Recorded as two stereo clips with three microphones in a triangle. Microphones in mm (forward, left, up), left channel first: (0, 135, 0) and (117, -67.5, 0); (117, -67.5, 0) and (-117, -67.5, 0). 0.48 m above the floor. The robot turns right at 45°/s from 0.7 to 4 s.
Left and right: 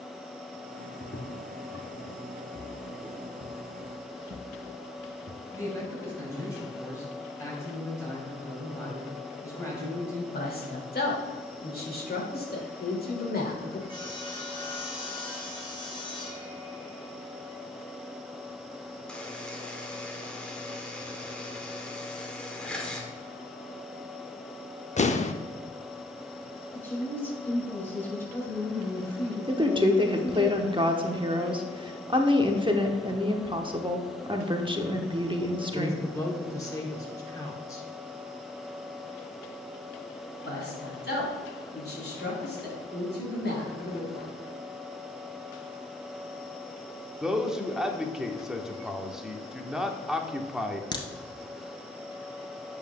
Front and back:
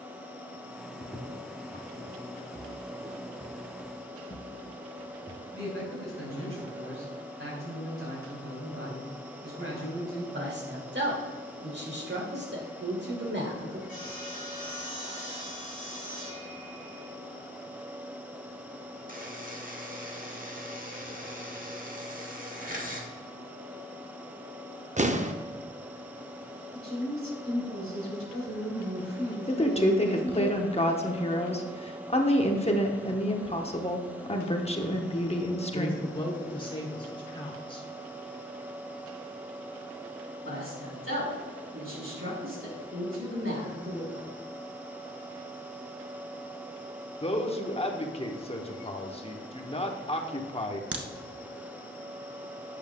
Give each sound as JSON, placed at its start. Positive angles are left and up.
{"t": 1.0, "sound": "footsteps", "azimuth_deg": 80, "distance_m": 1.6}
{"t": 5.5, "sound": "a man speaking", "azimuth_deg": -165, "distance_m": 3.5}
{"t": 10.3, "sound": "a man speaking", "azimuth_deg": 155, "distance_m": 1.2}
{"t": 13.9, "sound": "sawing", "azimuth_deg": -170, "distance_m": 3.5}
{"t": 19.1, "sound": "a buzzer", "azimuth_deg": -155, "distance_m": 1.2}
{"t": 25.0, "sound": "an explosion", "azimuth_deg": 150, "distance_m": 0.5}
{"t": 26.7, "sound": "a woman speaking", "azimuth_deg": -160, "distance_m": 2.5}
{"t": 29.5, "sound": "a woman speaking", "azimuth_deg": -20, "distance_m": 0.8}
{"t": 35.7, "sound": "a woman speaking", "azimuth_deg": 55, "distance_m": 1.0}
{"t": 40.5, "sound": "a man speaking", "azimuth_deg": 160, "distance_m": 3.0}
{"t": 47.2, "sound": "a man speaking", "azimuth_deg": 25, "distance_m": 0.8}
{"t": 50.9, "sound": "a crack", "azimuth_deg": -170, "distance_m": 1.0}